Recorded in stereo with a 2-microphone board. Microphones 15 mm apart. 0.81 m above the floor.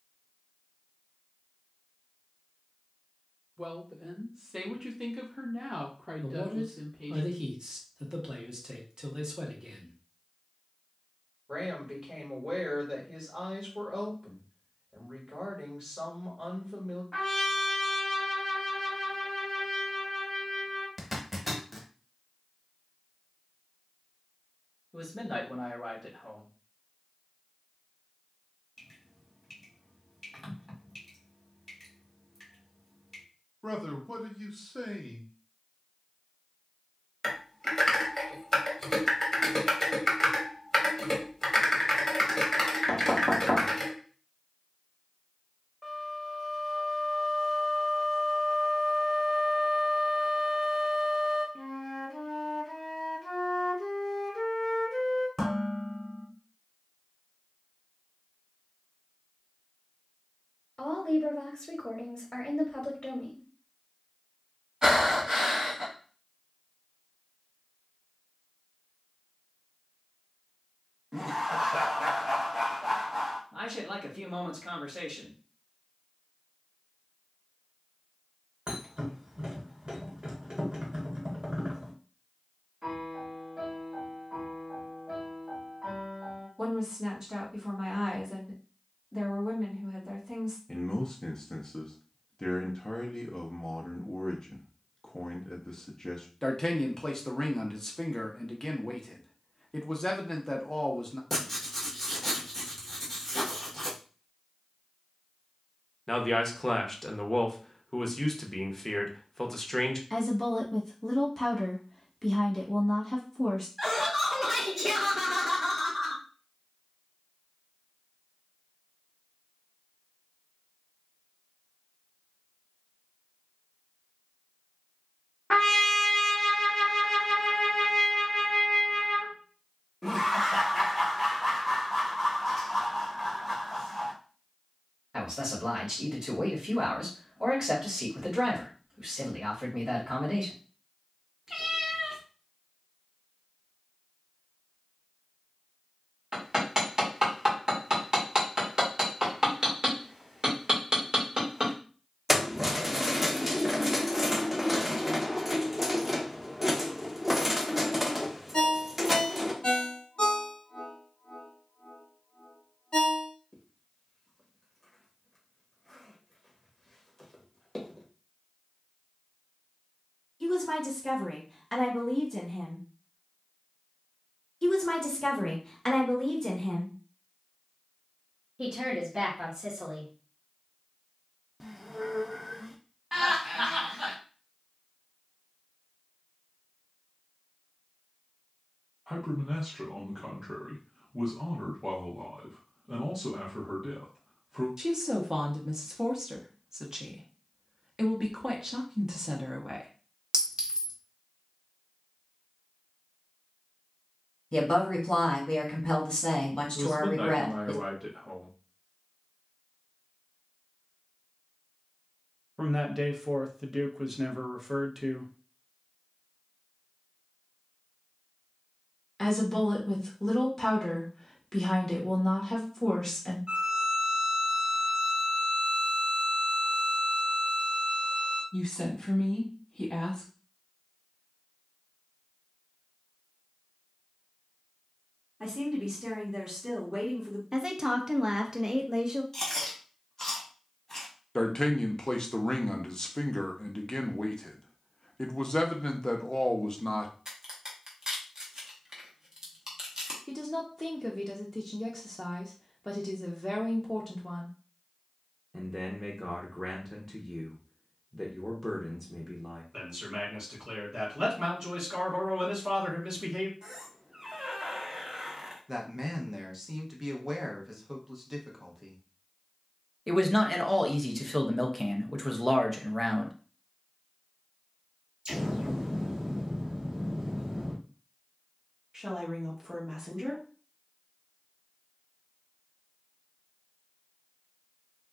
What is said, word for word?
Well, then, say what you think of her now, cried Douglas are the impatiently. heats that the players take till they sweat again. Graham became aware that his eyes were open and regarding some unfamiliar. It was midnight when I arrived at home. Brother, what are you saying? All LibriVox recordings are in the public domain. I should like a few moments' conversation. One was snatched out before my eyes, and there were women who had their things. In most instances, they are entirely of modern origin, coined at the suggestion. D'Artagnan placed the ring on his finger and again waited. It was evident that all was not. Now the eyes clashed, and the wolf, who was used to being feared, felt a strange. As a bullet with little powder behind it will not have force. Oh my God! I was thus obliged either to wait a few hours or accept a seat with the driver, who civilly offered me that accommodation. He was my discovery, and I believed in him. He was my discovery, and I believed in him. He turned his back on Sicily. Hypermnestra, on the contrary, was honored while alive, and also after her death. For she's so fond of Missus Forster, said she. It will be quite shocking to send her away. The above reply, we are compelled to say, much to our regret. When I arrived at home. From that day forth, the Duke was never referred to. As a bullet with little powder behind it will not have force and. You sent for me? He asked. I seem to be staring there still, waiting for the... As they talked and laughed and ate leisurely... D'Artagnan placed the ring on his finger and again waited. It was evident that all was not... He does not think of it as a teaching exercise, but it is a very important one. And then may God grant unto you that your burdens may be light. Then Sir Magnus declared that let Mountjoy Scarborough and his father have misbehaved. That man there seemed to be aware of his hopeless difficulty. It was not at all easy to fill the milk can, which was large and round. Shall I ring up for a messenger?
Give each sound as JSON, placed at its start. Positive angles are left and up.
{"t": 3.6, "sound": "a woman speaking", "side_deg": -25, "distance_m": 1.1}
{"t": 6.2, "sound": "a man speaking", "side_deg": -55, "distance_m": 0.9}
{"t": 11.5, "sound": "a woman speaking", "side_deg": -45, "distance_m": 1.6}
{"t": 17.1, "sound": "a trumpet", "side_deg": 10, "distance_m": 1.4}
{"t": 21.0, "sound": "a zipper", "side_deg": 0, "distance_m": 0.8}
{"t": 24.9, "sound": "a man speaking", "side_deg": 0, "distance_m": 1.2}
{"t": 28.8, "sound": "dripping", "side_deg": 5, "distance_m": 1.4}
{"t": 33.6, "sound": "a man speaking", "side_deg": -5, "distance_m": 0.9}
{"t": 37.2, "sound": "typing on a keyboard", "side_deg": 20, "distance_m": 1.0}
{"t": 42.9, "sound": "knocking", "side_deg": -60, "distance_m": 1.1}
{"t": 45.8, "sound": "a flute", "side_deg": 0, "distance_m": 1.2}
{"t": 51.5, "sound": "a flute", "side_deg": 10, "distance_m": 0.6}
{"t": 55.4, "sound": "dishes clattering", "side_deg": 5, "distance_m": 1.6}
{"t": 60.8, "sound": "a woman speaking", "side_deg": 65, "distance_m": 0.9}
{"t": 64.8, "sound": "breathing", "side_deg": -50, "distance_m": 1.9}
{"t": 71.1, "sound": "laughter", "side_deg": -25, "distance_m": 0.8}
{"t": 73.5, "sound": "a man speaking", "side_deg": -55, "distance_m": 1.4}
{"t": 78.7, "sound": "a thud", "side_deg": -65, "distance_m": 1.5}
{"t": 82.8, "sound": "a piano", "side_deg": -35, "distance_m": 1.6}
{"t": 86.6, "sound": "a woman speaking", "side_deg": -50, "distance_m": 1.8}
{"t": 90.7, "sound": "a man speaking", "side_deg": 35, "distance_m": 0.5}
{"t": 96.4, "sound": "a man speaking", "side_deg": 25, "distance_m": 0.7}
{"t": 101.3, "sound": "writing", "side_deg": 5, "distance_m": 1.2}
{"t": 106.1, "sound": "a man speaking", "side_deg": 20, "distance_m": 0.6}
{"t": 110.1, "sound": "a woman speaking", "side_deg": 5, "distance_m": 1.1}
{"t": 113.8, "sound": "laughter", "side_deg": -15, "distance_m": 1.3}
{"t": 125.5, "sound": "a trumpet", "side_deg": 40, "distance_m": 0.6}
{"t": 130.0, "sound": "laughter", "side_deg": -15, "distance_m": 1.1}
{"t": 135.1, "sound": "a man speaking", "side_deg": -50, "distance_m": 1.7}
{"t": 141.5, "sound": "a cat meowing", "side_deg": -30, "distance_m": 1.0}
{"t": 146.3, "sound": "hammering", "side_deg": -55, "distance_m": 1.4}
{"t": 152.3, "sound": "keys jangling", "side_deg": -15, "distance_m": 0.5}
{"t": 158.5, "sound": "a ringtone", "side_deg": 70, "distance_m": 1.0}
{"t": 163.5, "sound": "a zipper", "side_deg": 15, "distance_m": 1.2}
{"t": 170.4, "sound": "a woman speaking", "side_deg": 10, "distance_m": 1.2}
{"t": 174.6, "sound": "a woman speaking", "side_deg": 30, "distance_m": 0.8}
{"t": 178.6, "sound": "a woman speaking", "side_deg": -60, "distance_m": 1.0}
{"t": 181.6, "sound": "a squeak", "side_deg": -10, "distance_m": 0.5}
{"t": 183.1, "sound": "laughter", "side_deg": -40, "distance_m": 1.6}
{"t": 189.1, "sound": "a man speaking", "side_deg": -15, "distance_m": 0.8}
{"t": 194.8, "sound": "a woman speaking", "side_deg": -40, "distance_m": 0.7}
{"t": 200.3, "sound": "a clink", "side_deg": -70, "distance_m": 1.0}
{"t": 204.5, "sound": "a woman speaking", "side_deg": 65, "distance_m": 1.0}
{"t": 206.8, "sound": "a man speaking", "side_deg": -15, "distance_m": 0.6}
{"t": 212.6, "sound": "a man speaking", "side_deg": -25, "distance_m": 0.6}
{"t": 219.2, "sound": "a woman speaking", "side_deg": 15, "distance_m": 1.0}
{"t": 223.5, "sound": "a violin", "side_deg": -80, "distance_m": 0.9}
{"t": 228.5, "sound": "a woman speaking", "side_deg": 45, "distance_m": 0.9}
{"t": 235.4, "sound": "a woman speaking", "side_deg": -50, "distance_m": 1.2}
{"t": 237.5, "sound": "a woman speaking", "side_deg": -45, "distance_m": 0.6}
{"t": 239.3, "sound": "chewing", "side_deg": 20, "distance_m": 1.2}
{"t": 241.3, "sound": "a man speaking", "side_deg": 40, "distance_m": 0.5}
{"t": 247.2, "sound": "a crack", "side_deg": -45, "distance_m": 1.0}
{"t": 250.3, "sound": "a woman speaking", "side_deg": 10, "distance_m": 0.5}
{"t": 255.5, "sound": "a man speaking", "side_deg": 10, "distance_m": 0.6}
{"t": 259.7, "sound": "a man speaking", "side_deg": -60, "distance_m": 1.7}
{"t": 263.6, "sound": "a squeak", "side_deg": -45, "distance_m": 1.1}
{"t": 265.7, "sound": "a man speaking", "side_deg": -25, "distance_m": 0.8}
{"t": 270.1, "sound": "a man speaking", "side_deg": -5, "distance_m": 0.5}
{"t": 275.2, "sound": "an explosion", "side_deg": -65, "distance_m": 0.9}
{"t": 278.9, "sound": "a woman speaking", "side_deg": -40, "distance_m": 1.3}